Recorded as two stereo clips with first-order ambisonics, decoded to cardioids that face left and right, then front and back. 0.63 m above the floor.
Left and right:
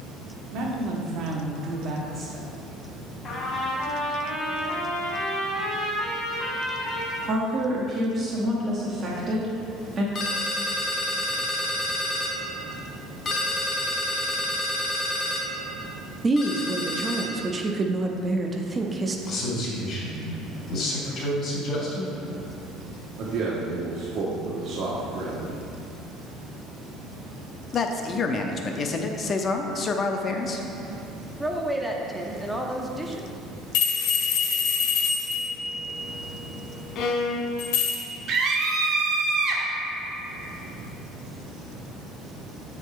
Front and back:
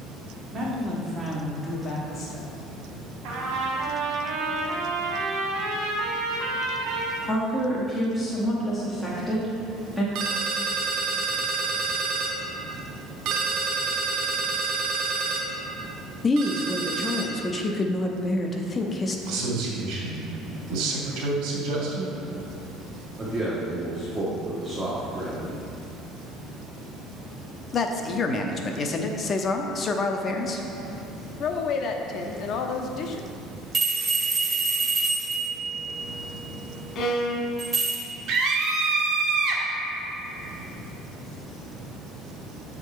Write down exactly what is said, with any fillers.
Madeline frowned and drew back a step. Parker appeared somewhat less affected and these were the trials which he could not bear to think his association, the secretary suggested. Again, they spoke with a soft grin. That's your management, isn't it, César? Servile affairs? Throw away that tin and all those dishes.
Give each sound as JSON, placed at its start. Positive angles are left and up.
{"t": 0.5, "sound": "a woman speaking", "azimuth_deg": -120, "distance_m": 1.7}
{"t": 3.2, "sound": "a trumpet", "azimuth_deg": 160, "distance_m": 3.0}
{"t": 7.2, "sound": "a woman speaking", "azimuth_deg": -70, "distance_m": 1.2}
{"t": 10.2, "sound": "a ringtone", "azimuth_deg": 150, "distance_m": 1.2}
{"t": 16.2, "sound": "a woman speaking", "azimuth_deg": -35, "distance_m": 0.6}
{"t": 19.3, "sound": "a man speaking", "azimuth_deg": 145, "distance_m": 3.0}
{"t": 23.2, "sound": "a man speaking", "azimuth_deg": -100, "distance_m": 1.3}
{"t": 27.7, "sound": "a man speaking", "azimuth_deg": 45, "distance_m": 0.6}
{"t": 31.4, "sound": "a woman speaking", "azimuth_deg": -5, "distance_m": 0.7}
{"t": 33.7, "sound": "a bell", "azimuth_deg": 105, "distance_m": 1.7}
{"t": 37.0, "sound": "a violin", "azimuth_deg": 50, "distance_m": 0.9}
{"t": 38.3, "sound": "a scream", "azimuth_deg": -140, "distance_m": 1.5}